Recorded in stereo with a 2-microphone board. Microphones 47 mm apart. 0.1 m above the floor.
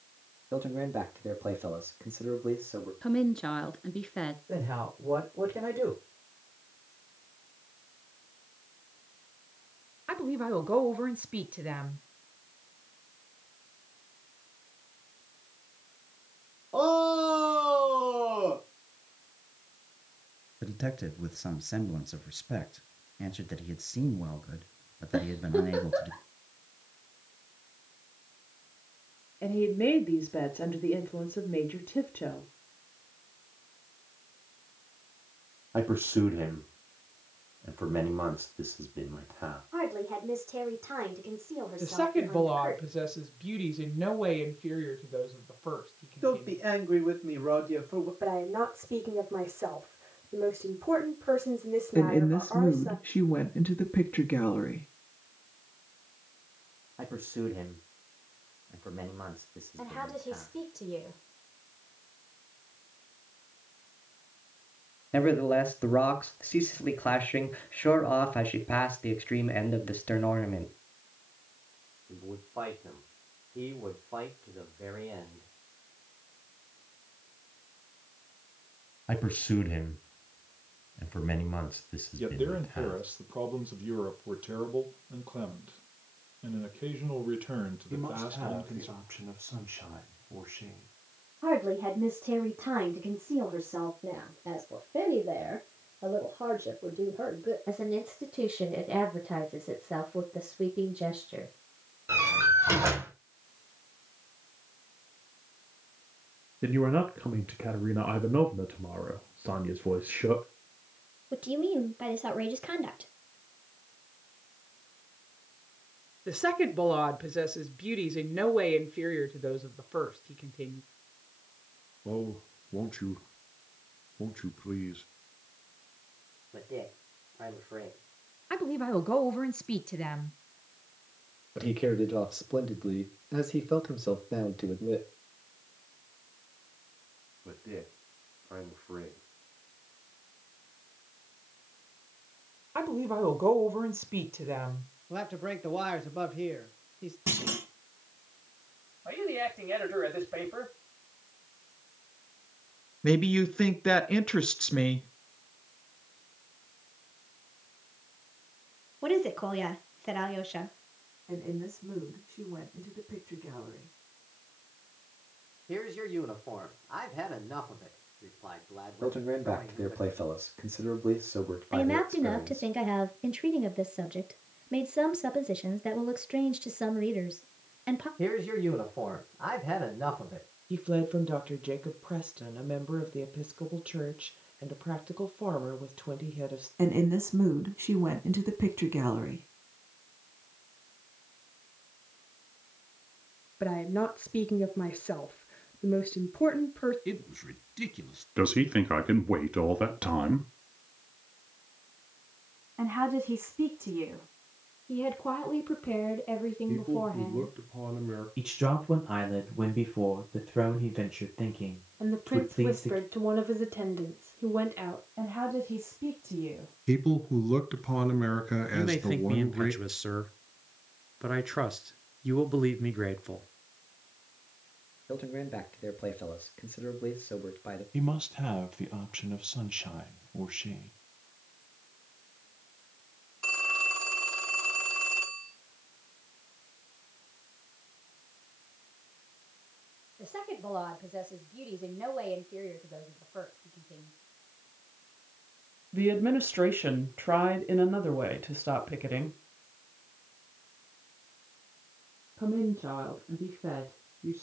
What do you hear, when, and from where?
0.5 s a man speaking: 50° right (ahead or behind), 3.5 m
3.0 s a woman speaking: 15° left (ahead or behind), 1.1 m
4.5 s a man speaking: 70° right (ahead or behind), 6 m
10.1 s a woman speaking: 30° right (ahead or behind), 1.6 m
16.7 s a shout: 20° right (ahead or behind), 3 m
20.6 s a man speaking: 5° right (ahead or behind), 1.5 m
25.1 s a giggle: 30° right (ahead or behind), 3 m
29.4 s a woman speaking: 40° left (ahead or behind), 1.9 m
35.7 s a man speaking: 55° right (ahead or behind), 4.5 m
39.7 s a woman speaking: 65° right (ahead or behind), 6 m
41.8 s a woman speaking: 5° right (ahead or behind), 4 m
46.2 s a man speaking: 60° right (ahead or behind), 6 m
48.2 s a woman speaking: 65° right (ahead or behind), 7.5 m
52.0 s a woman speaking: 35° left (ahead or behind), 1.4 m
57.0 s a man speaking: 50° right (ahead or behind), 4 m
59.8 s a woman speaking: 5° right (ahead or behind), 4.5 m
65.1 s a man speaking: 40° left (ahead or behind), 2 m
72.1 s a man speaking: 45° right (ahead or behind), 6.5 m
79.1 s a man speaking: 35° left (ahead or behind), 2 m
82.2 s a man speaking: 30° right (ahead or behind), 3 m
87.9 s a man speaking: 60° right (ahead or behind), 7 m
91.4 s a woman speaking: 55° right (ahead or behind), 6 m
94.0 s a woman speaking: 70° right (ahead or behind), 5 m
97.7 s a woman speaking: 30° right (ahead or behind), 3.5 m
102.1 s a door slam: 75° right (ahead or behind), 4.5 m
106.6 s a man speaking: 40° right (ahead or behind), 1.4 m
111.3 s a woman speaking: 30° right (ahead or behind), 3 m
116.3 s a woman speaking: 15° right (ahead or behind), 1.5 m
122.0 s a man speaking: 20° left (ahead or behind), 1.2 m
126.5 s a man speaking: 65° right (ahead or behind), 8.5 m
128.5 s a woman speaking: 20° left (ahead or behind), 1.4 m
131.6 s a man speaking: 5° right (ahead or behind), 4 m
137.4 s a man speaking: 45° right (ahead or behind), 6.5 m
142.8 s a woman speaking: 60° right (ahead or behind), 2.5 m
145.1 s a man speaking: 10° right (ahead or behind), 2.5 m
147.3 s a clunk: 60° right (ahead or behind), 9 m
149.1 s a man speaking: 55° right (ahead or behind), 10 m
153.0 s a man speaking: 20° left (ahead or behind), 1.1 m
159.0 s a woman speaking: centre (ahead or behind), 3 m
161.3 s a woman speaking: 75° right (ahead or behind), 7.5 m
165.7 s a man speaking: 10° right (ahead or behind), 4.5 m
169.0 s a man speaking: 55° right (ahead or behind), 4 m
171.7 s a woman speaking: 20° right (ahead or behind), 2.5 m
178.2 s a man speaking: 25° right (ahead or behind), 4.5 m
180.7 s a woman speaking: 25° right (ahead or behind), 3 m
186.8 s a woman speaking: 65° right (ahead or behind), 2.5 m
193.6 s a woman speaking: 35° left (ahead or behind), 1.8 m
197.1 s a man speaking: 5° right (ahead or behind), 1.5 m
198.4 s a man speaking: 25° right (ahead or behind), 1.3 m
202.8 s a woman speaking: 55° right (ahead or behind), 9.5 m
204.9 s a woman speaking: 40° left (ahead or behind), 3 m
206.7 s a man speaking: 40° right (ahead or behind), 2 m
208.4 s a man speaking: 15° right (ahead or behind), 2.5 m
212.0 s a woman speaking: 60° right (ahead or behind), 3.5 m
215.2 s a woman speaking: 65° right (ahead or behind), 2.5 m
216.9 s a man speaking: centre (ahead or behind), 1.7 m
218.7 s a man speaking: 10° right (ahead or behind), 1.1 m
225.1 s a man speaking: 40° left (ahead or behind), 2 m
227.9 s a man speaking: 15° right (ahead or behind), 2.5 m
233.4 s a phone ringing: 15° left (ahead or behind), 3.5 m
240.2 s a woman speaking: 25° right (ahead or behind), 4.5 m
245.9 s a woman speaking: 50° right (ahead or behind), 2.5 m
252.4 s a woman speaking: 70° right (ahead or behind), 4 m